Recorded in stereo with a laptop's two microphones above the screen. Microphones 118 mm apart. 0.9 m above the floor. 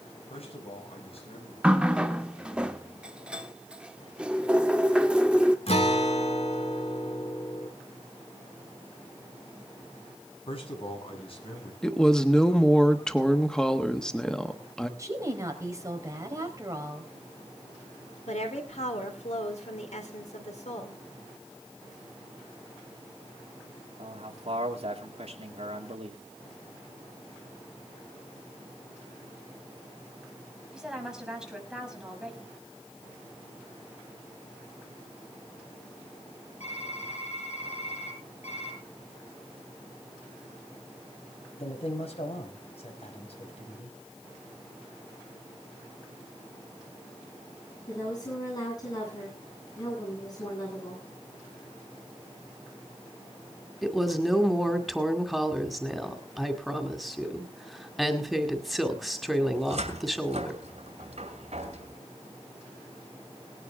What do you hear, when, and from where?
0.3 s a man speaking: 55° left (ahead or behind), 6 m
1.6 s a running tap: 10° right (ahead or behind), 1.2 m
5.7 s a guitar: 60° left (ahead or behind), 2.5 m
10.5 s a man speaking: 50° left (ahead or behind), 5.5 m
11.8 s a woman speaking: 5° left (ahead or behind), 1.2 m
15.0 s a woman speaking: 25° right (ahead or behind), 4 m
18.3 s a woman speaking: 75° left (ahead or behind), 3.5 m
24.0 s a man speaking: 60° right (ahead or behind), 2.5 m
30.7 s a woman speaking: 5° right (ahead or behind), 5.5 m
36.6 s typing on a keyboard: 65° left (ahead or behind), 5.5 m
41.6 s a man speaking: 60° left (ahead or behind), 5 m
47.9 s a woman speaking: 35° left (ahead or behind), 9.5 m
53.8 s a woman speaking: centre (ahead or behind), 1.9 m
59.5 s a cupboard door: 65° right (ahead or behind), 2.5 m